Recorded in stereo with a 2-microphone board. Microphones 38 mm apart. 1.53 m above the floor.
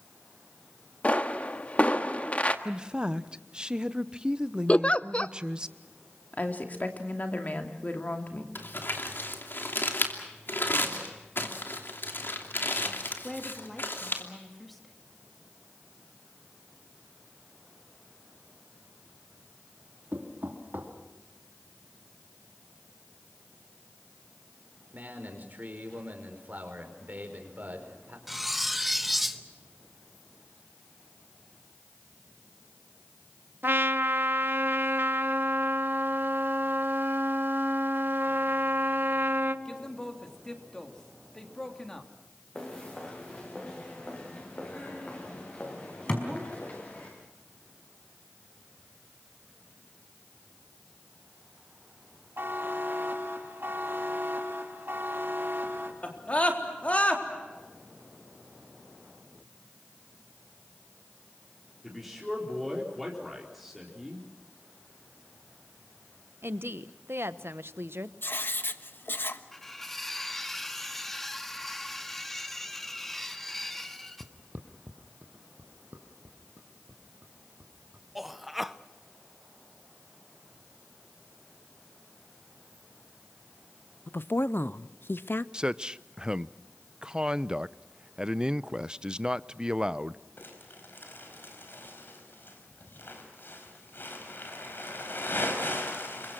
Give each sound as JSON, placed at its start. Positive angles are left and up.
{"t": 1.0, "sound": "a pop", "side_deg": 35, "distance_m": 1.3}
{"t": 2.6, "sound": "a woman speaking", "side_deg": -20, "distance_m": 0.9}
{"t": 4.7, "sound": "a giggle", "side_deg": 30, "distance_m": 0.5}
{"t": 6.3, "sound": "a woman speaking", "side_deg": 40, "distance_m": 2.5}
{"t": 8.6, "sound": "crumpling", "side_deg": 65, "distance_m": 3.0}
{"t": 13.2, "sound": "a woman speaking", "side_deg": 0, "distance_m": 3.0}
{"t": 20.1, "sound": "knocking", "side_deg": -55, "distance_m": 3.0}
{"t": 24.9, "sound": "a man speaking", "side_deg": -50, "distance_m": 4.5}
{"t": 28.3, "sound": "cutlery clinking", "side_deg": 0, "distance_m": 1.0}
{"t": 33.6, "sound": "a trumpet", "side_deg": -60, "distance_m": 0.9}
{"t": 39.6, "sound": "a man speaking", "side_deg": 15, "distance_m": 3.0}
{"t": 42.5, "sound": "footsteps", "side_deg": 35, "distance_m": 7.0}
{"t": 46.1, "sound": "a thud", "side_deg": 35, "distance_m": 5.0}
{"t": 52.4, "sound": "a buzzer", "side_deg": -65, "distance_m": 3.0}
{"t": 56.0, "sound": "a scream", "side_deg": 30, "distance_m": 3.5}
{"t": 61.8, "sound": "a man speaking", "side_deg": 0, "distance_m": 4.0}
{"t": 66.4, "sound": "a woman speaking", "side_deg": -80, "distance_m": 1.1}
{"t": 68.2, "sound": "writing", "side_deg": 60, "distance_m": 1.2}
{"t": 69.5, "sound": "cutlery clinking", "side_deg": 10, "distance_m": 1.5}
{"t": 74.2, "sound": "footsteps", "side_deg": -40, "distance_m": 2.5}
{"t": 78.2, "sound": "a man speaking", "side_deg": -5, "distance_m": 0.9}
{"t": 84.1, "sound": "a woman speaking", "side_deg": 65, "distance_m": 0.6}
{"t": 85.5, "sound": "a man speaking", "side_deg": -25, "distance_m": 0.5}
{"t": 90.4, "sound": "crumpling", "side_deg": 60, "distance_m": 4.5}